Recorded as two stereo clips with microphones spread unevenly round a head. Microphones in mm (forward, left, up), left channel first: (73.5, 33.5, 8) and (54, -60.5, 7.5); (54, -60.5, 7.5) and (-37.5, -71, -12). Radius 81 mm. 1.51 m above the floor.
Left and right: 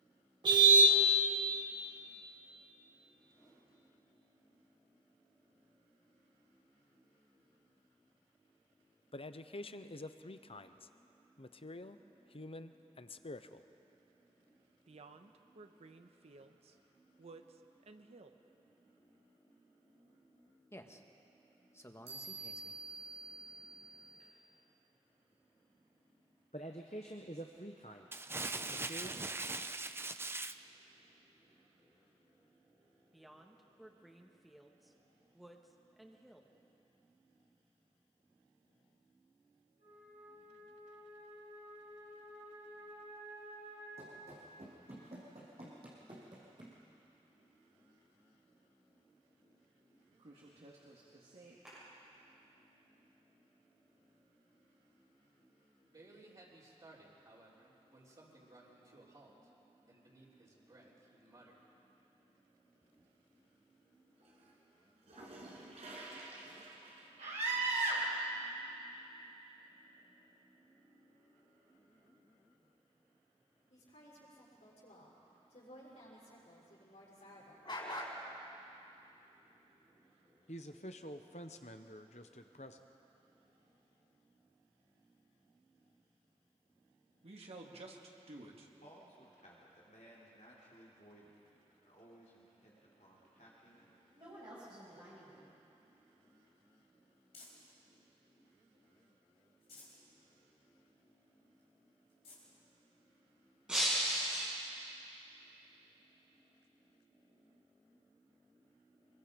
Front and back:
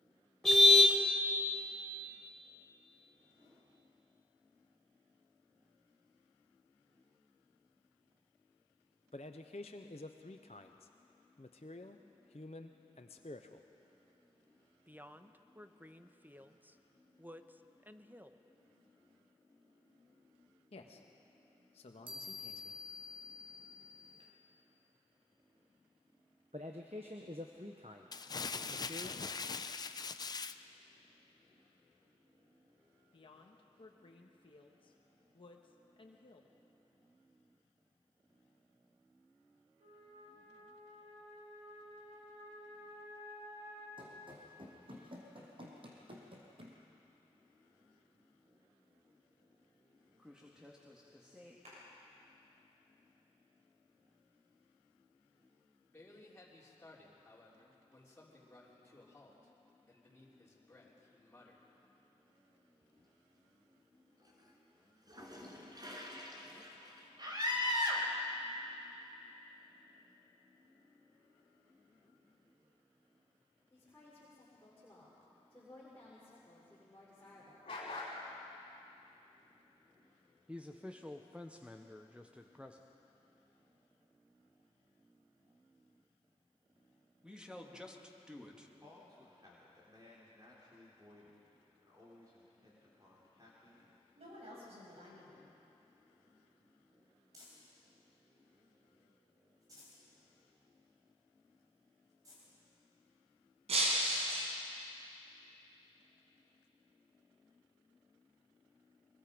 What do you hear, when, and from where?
0.4 s a car horn: 75° right, 2.5 m
3.3 s a whoosh: 165° left, 7.5 m
9.1 s a man speaking: 55° left, 0.7 m
14.9 s a woman speaking: 100° right, 1.0 m
20.7 s a man speaking: 15° left, 1.7 m
22.1 s a chime: 145° right, 4 m
26.5 s a man speaking: 130° left, 0.7 m
28.1 s crumpling: 35° right, 0.8 m
33.1 s a woman speaking: 15° right, 1.5 m
39.8 s a flute: 150° right, 8 m
44.0 s running footsteps: 145° right, 5.5 m; by 46.8 s 160° right, 3 m
50.1 s a man speaking: 85° right, 2 m
51.6 s a clap: 175° left, 7 m
55.9 s a man speaking: 60° right, 3.5 m
62.8 s a toilet flushing: 125° right, 3.5 m
67.2 s a scream: 130° right, 6 m
73.7 s a woman speaking: 85° left, 6 m
77.7 s a dog barking: 45° left, 4 m
80.5 s a man speaking: 105° left, 0.9 m
87.2 s a man speaking: 90° right, 2.5 m
88.8 s a man speaking: 115° left, 3.5 m
94.2 s a woman speaking: 165° right, 8 m
97.3 s crumpling: 115° left, 3 m
103.7 s breaking glass: 175° left, 3 m